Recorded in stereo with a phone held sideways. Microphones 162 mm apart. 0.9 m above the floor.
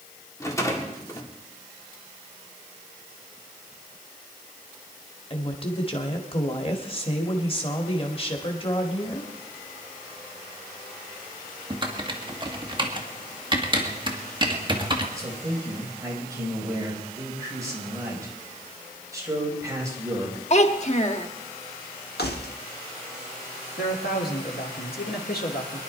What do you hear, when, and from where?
0.4 s a rattle: 20° left (ahead or behind), 1.9 m
5.3 s a woman speaking: 35° left (ahead or behind), 1.8 m
11.7 s typing on a keyboard: 30° right (ahead or behind), 1.8 m
15.2 s a man speaking: 20° right (ahead or behind), 4 m
20.5 s a child speaking: 45° left (ahead or behind), 1.2 m
22.2 s keys jangling: 85° left, 1.4 m
23.8 s a man speaking: 75° left (ahead or behind), 2.5 m